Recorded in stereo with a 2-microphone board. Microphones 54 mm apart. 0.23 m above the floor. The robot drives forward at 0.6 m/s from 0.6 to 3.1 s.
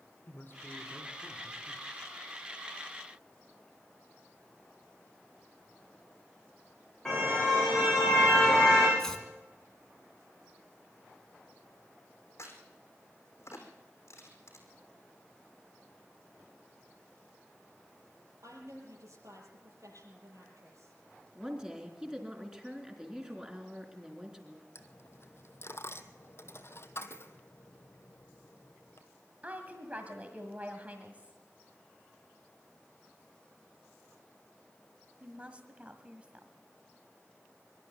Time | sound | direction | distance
0.3 | a man speaking | 45° left (ahead or behind) | 2.5 m
7.0 | a car horn | 10° left (ahead or behind) | 8.5 m
9.0 | chopping | 5° left (ahead or behind) | 2.5 m
12.4 | a crack | 60° left (ahead or behind) | 4 m
18.4 | a woman speaking | 80° right | 7.5 m
21.4 | a woman speaking | 15° right (ahead or behind) | 3.5 m
24.8 | a dropped coin | 50° left (ahead or behind) | 1.1 m
29.4 | a woman speaking | 30° right (ahead or behind) | 1.7 m
35.2 | a woman speaking | 25° right (ahead or behind) | 1.4 m